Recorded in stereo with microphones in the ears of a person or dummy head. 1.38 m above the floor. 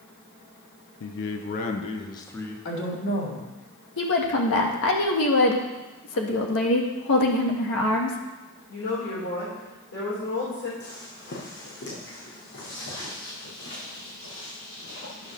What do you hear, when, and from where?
1.0 s a man speaking: 75° left (ahead or behind), 0.8 m; by 2.5 s 10° left (ahead or behind), 1.4 m
2.6 s a woman speaking: 65° left (ahead or behind), 3.5 m
4.0 s a woman speaking: 65° left (ahead or behind), 1.6 m
8.7 s a woman speaking: 60° left (ahead or behind), 4 m
10.8 s footsteps: 55° left (ahead or behind), 3.5 m; by 15.4 s 75° left (ahead or behind), 6.5 m